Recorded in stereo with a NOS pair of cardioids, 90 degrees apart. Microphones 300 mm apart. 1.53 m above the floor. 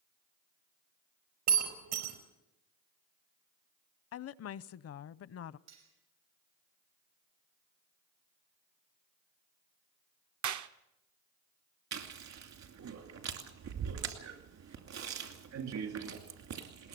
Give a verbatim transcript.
I lit my cigar, but not all. And cheesy.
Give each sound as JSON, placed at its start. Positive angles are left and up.
{"t": 1.5, "sound": "breaking glass", "azimuth_deg": -70, "distance_m": 4.5}
{"t": 4.1, "sound": "a woman speaking", "azimuth_deg": 55, "distance_m": 0.7}
{"t": 5.7, "sound": "cutlery clinking", "azimuth_deg": -70, "distance_m": 6.0}
{"t": 10.4, "sound": "a clap", "azimuth_deg": -70, "distance_m": 0.9}
{"t": 11.9, "sound": "chewing", "azimuth_deg": -65, "distance_m": 2.5}